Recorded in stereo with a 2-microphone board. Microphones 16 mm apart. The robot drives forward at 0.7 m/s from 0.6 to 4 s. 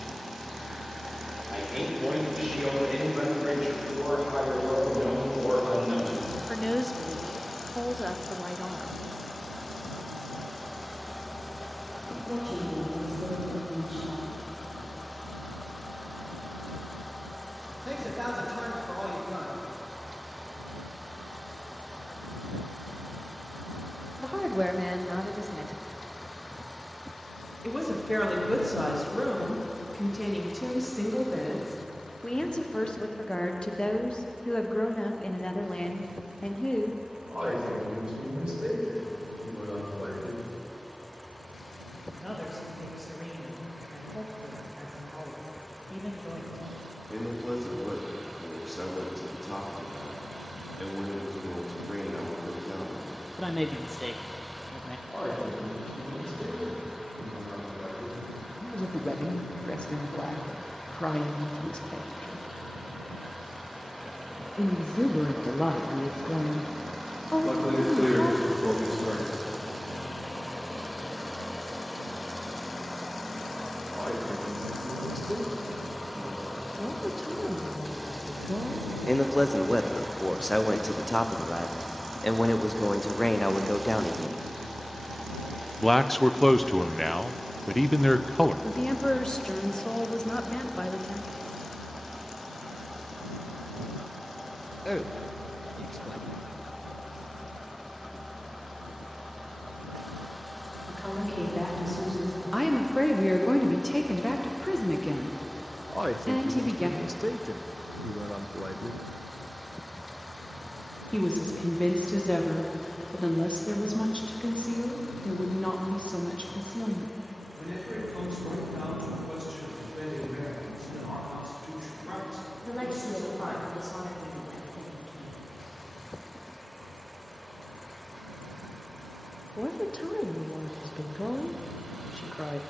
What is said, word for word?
I ain't going to shield any beverage or high or low, known or unknown. For nosebleed, hold up the right arm. Approaching the exit for each stop. Thanks a thousand times for all you've done. The hardware man nodded his head. It was a fairly good-sized room, containing two single beds. We answer first with regard to those who have grown up in another land and who... I thought he was being mistaken. He went on politely. Others who take serene and hopeful as an olive, even joint. In the pleasant weather, we were settled to the top of the mountain, and when it was going to rain, I would look down. But I may be mistaken. Okay. I thought he was being mistaken. He went on politely. He was at the wedding, dressed in black, crying into his handkerchief. In exuberant delight, we exclaimed, "Oh, luckily it's clear just before we start." I think he's mistaken. One more time, Mister Troy. In the pleasant weather, of course, I went to the top of the ladder, and when it was going to rain, I would go down again. Blacks were close to him now, but even their color. But the Emperor's stern soul was not bent by the tempter. Oh, he exclaimed. The color came back to Susan. I am afraid we are going to be taken back to prison again. I think and he, he began mistaken. He went on politely. He was as convinced as ever that unless there was much to conceal, there would not be so much concealment. Whenever it comes right down to the question of defending Americans and our constitutional rights, the legacy of the part of dishonored women What a time you are, Mister Troy, she cried.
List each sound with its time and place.
1.5 s a man speaking: 45° right (ahead or behind), 3.5 m; by 6.2 s 30° right (ahead or behind), 5 m
6.5 s a woman speaking: 50° left (ahead or behind), 0.6 m
12.1 s a woman speaking: 40° right (ahead or behind), 4 m
17.9 s a man speaking: 10° left (ahead or behind), 3 m
24.2 s a woman speaking: 45° right (ahead or behind), 0.9 m
27.6 s a woman speaking: 15° left (ahead or behind), 1.9 m
32.2 s a woman speaking: 60° left (ahead or behind), 1.1 m
37.3 s a man speaking: 60° right (ahead or behind), 5.5 m
42.1 s a man speaking: 10° left (ahead or behind), 2.5 m
47.1 s a man speaking: 20° left (ahead or behind), 2.5 m
53.4 s a man speaking: 25° left (ahead or behind), 0.6 m
55.1 s a man speaking: 35° left (ahead or behind), 3.5 m
58.6 s a man speaking: 80° left, 1.1 m
64.6 s a woman speaking: 60° left (ahead or behind), 0.8 m
67.4 s a man speaking: 45° left (ahead or behind), 1.7 m
73.9 s a man speaking: 20° left (ahead or behind), 2 m
76.8 s a woman speaking: 55° right (ahead or behind), 1.3 m
79.1 s a man speaking: 50° left (ahead or behind), 0.8 m
85.8 s a man speaking: 15° left (ahead or behind), 0.6 m
88.6 s a woman speaking: 45° left (ahead or behind), 0.9 m
94.8 s a man speaking: 25° left (ahead or behind), 0.6 m
100.9 s a woman speaking: 55° left (ahead or behind), 3 m
102.5 s a woman speaking: 40° left (ahead or behind), 0.8 m
105.9 s a man speaking: 40° right (ahead or behind), 0.6 m
111.1 s a woman speaking: 75° left (ahead or behind), 1.6 m
117.5 s a man speaking: 60° right (ahead or behind), 6 m
122.6 s a woman speaking: 45° left (ahead or behind), 3 m
129.6 s a woman speaking: 70° left (ahead or behind), 0.9 m